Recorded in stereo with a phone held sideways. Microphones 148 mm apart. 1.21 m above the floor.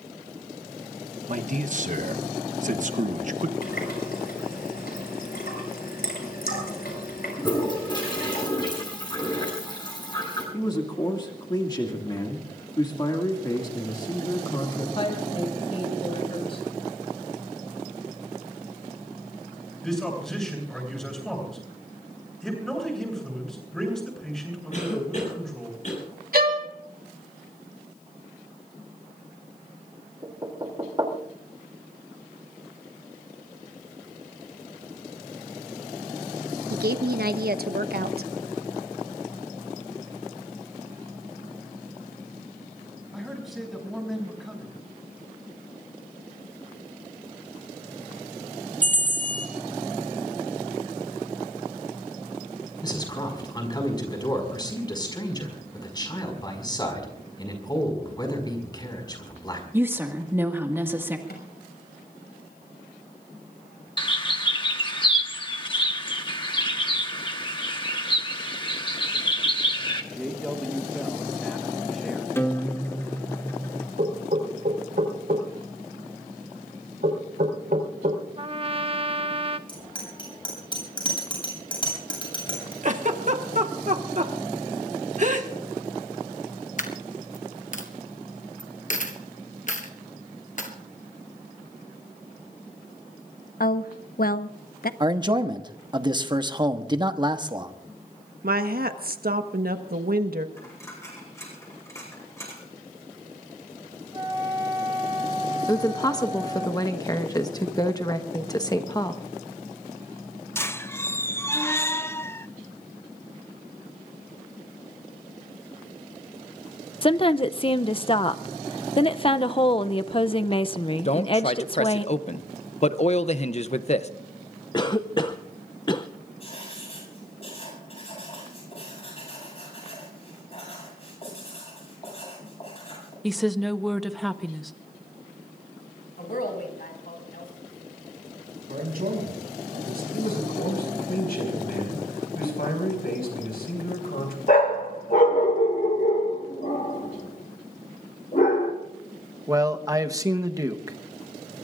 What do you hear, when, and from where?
1.3 s a man speaking: 50° right (ahead or behind), 0.9 m
3.6 s a running tap: 75° left (ahead or behind), 7 m
7.4 s a toilet flushing: 30° left (ahead or behind), 9.5 m
10.5 s a man speaking: 25° left (ahead or behind), 2 m
14.9 s a woman speaking: 35° left (ahead or behind), 6 m
19.8 s a man speaking: 5° left (ahead or behind), 9 m
24.7 s a cough: 50° left (ahead or behind), 6 m
26.3 s a violin: 70° right (ahead or behind), 2.5 m
30.2 s knocking: 30° right (ahead or behind), 3 m
36.7 s a woman speaking: 80° right, 1.0 m
43.1 s a man speaking: centre (ahead or behind), 7 m
48.8 s a bell: 10° left (ahead or behind), 1.8 m
52.8 s a man speaking: 25° left (ahead or behind), 5.5 m
59.7 s a woman speaking: 15° right (ahead or behind), 1.8 m
61.3 s a microwave: 85° left, 6.5 m
64.0 s a bird: 30° left (ahead or behind), 1.4 m
70.1 s a man speaking: centre (ahead or behind), 1.3 m
72.3 s a guitar: 15° left (ahead or behind), 2.5 m
74.0 s knocking: 65° right (ahead or behind), 4 m
78.4 s a trumpet: 35° right (ahead or behind), 0.8 m
79.7 s a bicycle bell: 30° left (ahead or behind), 8.5 m
82.8 s a giggle: 50° right (ahead or behind), 1.5 m
86.8 s a dropped coin: 50° left (ahead or behind), 1.8 m
93.6 s a woman speaking: 70° left (ahead or behind), 0.7 m
95.0 s a man speaking: 25° right (ahead or behind), 1.0 m
98.4 s a woman speaking: 70° right (ahead or behind), 1.3 m
100.6 s a dropped coin: 20° left (ahead or behind), 9.5 m
104.1 s a flute: 25° right (ahead or behind), 1.9 m
105.7 s a woman speaking: 25° left (ahead or behind), 1.2 m
110.5 s a squeak: 15° left (ahead or behind), 0.5 m
117.0 s a woman speaking: 35° left (ahead or behind), 0.5 m
121.0 s a man speaking: 45° left (ahead or behind), 0.6 m
124.7 s a cough: 30° left (ahead or behind), 0.5 m
126.4 s writing: 40° left (ahead or behind), 8 m
133.2 s a woman speaking: centre (ahead or behind), 0.9 m
136.2 s a woman speaking: 65° left (ahead or behind), 6 m
138.7 s a man speaking: 65° right (ahead or behind), 5.5 m
140.1 s a man speaking: 75° left (ahead or behind), 5 m
144.5 s a dog barking: 60° left (ahead or behind), 2 m
149.5 s a man speaking: 20° right (ahead or behind), 1.1 m